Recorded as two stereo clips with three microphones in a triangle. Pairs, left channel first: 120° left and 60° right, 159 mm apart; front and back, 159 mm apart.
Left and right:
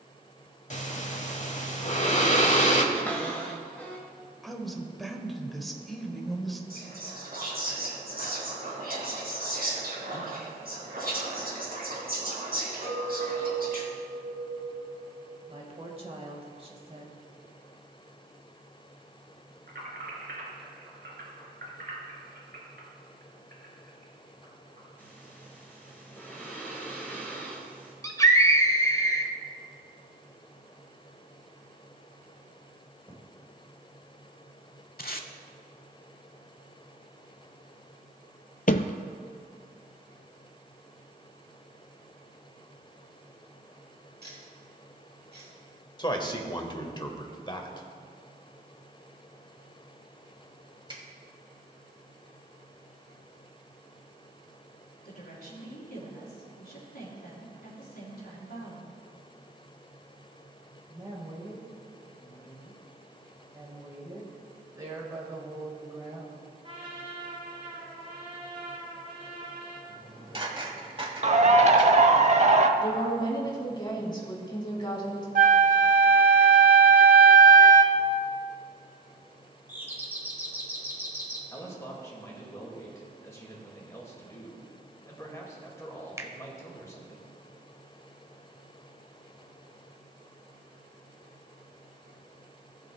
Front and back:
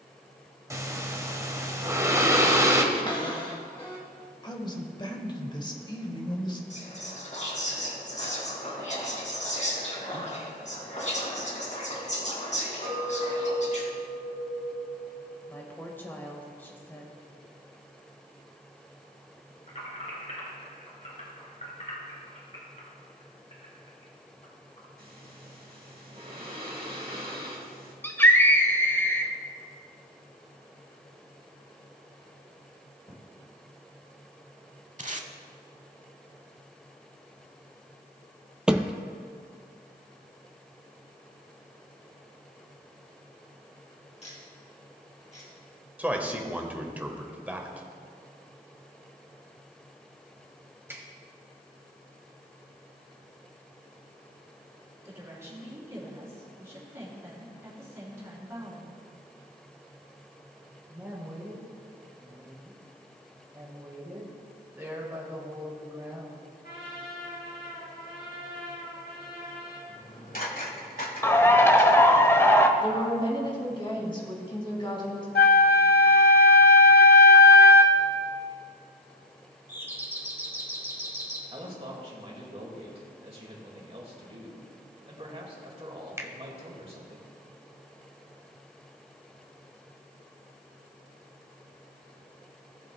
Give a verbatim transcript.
I was abandoned this evening on the... My poor child, she said. So I seek one to interpret that. The direction you've given us, we should think them at the same time vowel. Memory. And waited there by the hole in the ground. There were many little games for the kindergarten. Alice thought she might as well wait, as she had nothing else to do, and perhaps, after all, it might tell her something.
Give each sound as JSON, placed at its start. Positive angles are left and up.
{"t": 0.7, "sound": "breathing", "azimuth_deg": 115, "distance_m": 1.1}
{"t": 2.9, "sound": "a cupboard door", "azimuth_deg": 45, "distance_m": 1.9}
{"t": 4.4, "sound": "a man speaking", "azimuth_deg": 30, "distance_m": 1.2}
{"t": 6.7, "sound": "whispering", "azimuth_deg": -40, "distance_m": 2.5}
{"t": 12.8, "sound": "a clink", "azimuth_deg": -30, "distance_m": 2.5}
{"t": 15.5, "sound": "a woman speaking", "azimuth_deg": -70, "distance_m": 1.6}
{"t": 19.7, "sound": "keys jangling", "azimuth_deg": -45, "distance_m": 3.0}
{"t": 25.0, "sound": "breathing", "azimuth_deg": -160, "distance_m": 3.0}
{"t": 28.0, "sound": "a scream", "azimuth_deg": 65, "distance_m": 1.0}
{"t": 33.1, "sound": "an explosion", "azimuth_deg": -15, "distance_m": 1.8}
{"t": 35.0, "sound": "tape being pulled", "azimuth_deg": 140, "distance_m": 0.7}
{"t": 38.7, "sound": "a thud", "azimuth_deg": 95, "distance_m": 0.6}
{"t": 44.2, "sound": "ticking", "azimuth_deg": -50, "distance_m": 4.0}
{"t": 46.0, "sound": "a man speaking", "azimuth_deg": 110, "distance_m": 1.0}
{"t": 50.9, "sound": "a finger snap", "azimuth_deg": -110, "distance_m": 1.9}
{"t": 55.0, "sound": "a woman speaking", "azimuth_deg": 105, "distance_m": 4.0}
{"t": 60.9, "sound": "a woman speaking", "azimuth_deg": -115, "distance_m": 1.6}
{"t": 66.6, "sound": "a trumpet", "azimuth_deg": -10, "distance_m": 2.5}
{"t": 69.9, "sound": "dishes clattering", "azimuth_deg": -5, "distance_m": 1.2}
{"t": 71.2, "sound": "a bird", "azimuth_deg": -70, "distance_m": 0.7}
{"t": 72.8, "sound": "a woman speaking", "azimuth_deg": 60, "distance_m": 2.5}
{"t": 75.3, "sound": "a flute", "azimuth_deg": -20, "distance_m": 0.6}
{"t": 79.7, "sound": "a doorbell", "azimuth_deg": -120, "distance_m": 1.3}
{"t": 81.5, "sound": "a man speaking", "azimuth_deg": 175, "distance_m": 1.8}
{"t": 86.2, "sound": "a finger snap", "azimuth_deg": -120, "distance_m": 0.9}